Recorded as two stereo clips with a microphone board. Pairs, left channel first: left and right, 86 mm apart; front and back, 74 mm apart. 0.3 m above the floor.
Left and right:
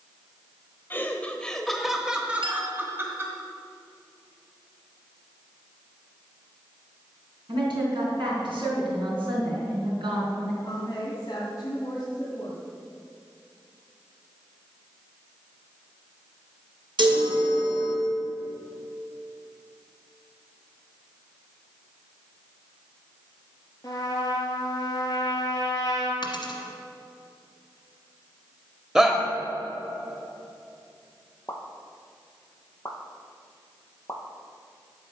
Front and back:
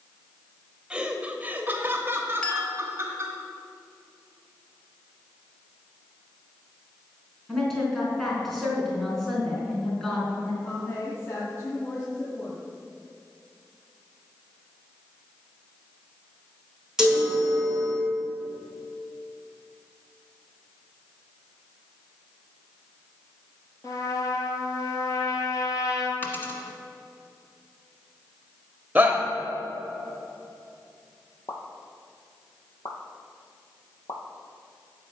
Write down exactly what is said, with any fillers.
I meant to have got back to Surbiton on Sunday and have gone and... I'll pay. Saddle two horses at once. Ah!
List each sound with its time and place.
0.9 s laughter: 120° left, 1.2 m; by 3.4 s 135° right, 1.7 m
2.4 s a clink: 80° right, 3.5 m
7.5 s a woman speaking: 85° right, 3.5 m
10.6 s a woman speaking: 50° left, 2.5 m
17.0 s a chime: 100° right, 4 m
23.8 s a trumpet: 45° left, 2.5 m
26.2 s a dropped coin: 60° left, 1.5 m
28.9 s a shout: 165° right, 1.5 m
31.5 s a pop: 30° left, 1.6 m